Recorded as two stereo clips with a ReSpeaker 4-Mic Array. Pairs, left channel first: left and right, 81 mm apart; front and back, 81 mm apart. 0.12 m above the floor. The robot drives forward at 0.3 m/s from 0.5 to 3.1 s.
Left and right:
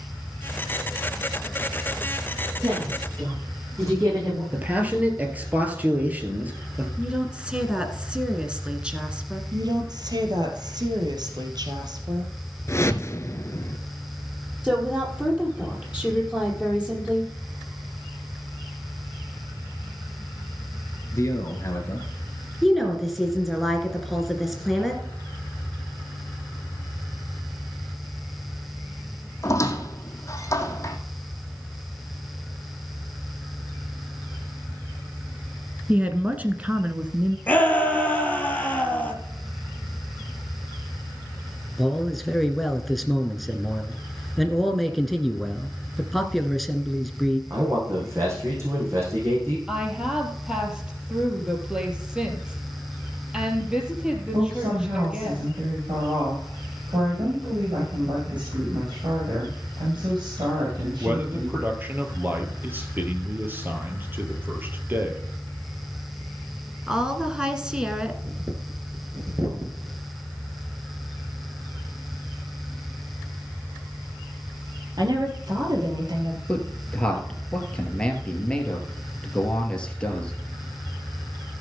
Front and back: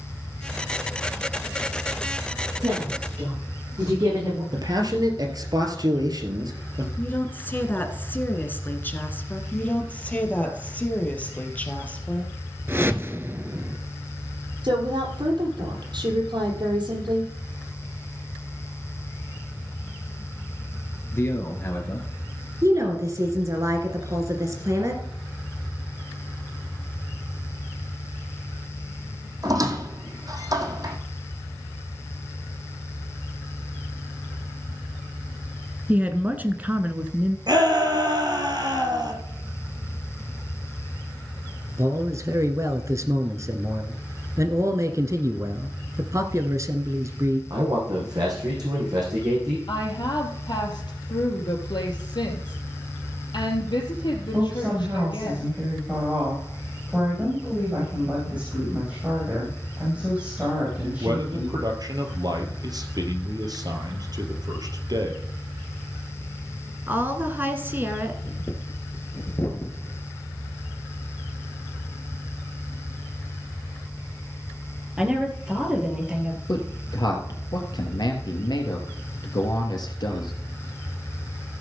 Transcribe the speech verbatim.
Stand still. Did you get any more? The passionate expostulations of... You don't say that seriously, Jasper. You don't say that seriously, Jasper. So without further thought, she replied very simply, The Earl, however... You know what the seasons are like at the poles of this planet. He had much in common with Nin... Ah! All is very well at this moment, said Morley, and all may continue well, but popular assemblies breed... I want the vestry to investigate the... I have passed through the place since, and visited the church again. House isn't very far off, for I don't believe I can let this route much farther. I'm so starved and shaky. When the production of light is fittingly assigned to the first day. All the High Sierra... I never thought of anything of... Good God, what can a man be made of to go on as he does?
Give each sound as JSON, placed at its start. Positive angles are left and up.
{"t": 2.6, "sound": "a woman speaking", "azimuth_deg": -145, "distance_m": 8.5}
{"t": 4.5, "sound": "a man speaking", "azimuth_deg": -160, "distance_m": 2.5}
{"t": 7.0, "sound": "a woman speaking", "azimuth_deg": -30, "distance_m": 1.6}
{"t": 9.5, "sound": "a woman speaking", "azimuth_deg": -70, "distance_m": 2.5}
{"t": 12.7, "sound": "a whoosh", "azimuth_deg": 130, "distance_m": 0.8}
{"t": 14.6, "sound": "a woman speaking", "azimuth_deg": -165, "distance_m": 4.5}
{"t": 21.1, "sound": "a man speaking", "azimuth_deg": 55, "distance_m": 2.0}
{"t": 22.6, "sound": "a woman speaking", "azimuth_deg": 180, "distance_m": 2.0}
{"t": 29.4, "sound": "a squeak", "azimuth_deg": 140, "distance_m": 1.7}
{"t": 35.9, "sound": "a woman speaking", "azimuth_deg": -140, "distance_m": 1.2}
{"t": 37.5, "sound": "a shout", "azimuth_deg": 160, "distance_m": 3.0}
{"t": 41.8, "sound": "a man speaking", "azimuth_deg": 180, "distance_m": 1.3}
{"t": 47.5, "sound": "a man speaking", "azimuth_deg": -145, "distance_m": 5.0}
{"t": 49.7, "sound": "a woman speaking", "azimuth_deg": -10, "distance_m": 3.5}
{"t": 54.3, "sound": "a woman speaking", "azimuth_deg": -105, "distance_m": 6.0}
{"t": 61.0, "sound": "a man speaking", "azimuth_deg": -155, "distance_m": 2.5}
{"t": 66.9, "sound": "a woman speaking", "azimuth_deg": -160, "distance_m": 1.5}
{"t": 68.2, "sound": "breathing", "azimuth_deg": -55, "distance_m": 1.7}
{"t": 75.0, "sound": "a woman speaking", "azimuth_deg": -100, "distance_m": 3.0}
{"t": 76.5, "sound": "a man speaking", "azimuth_deg": 15, "distance_m": 3.0}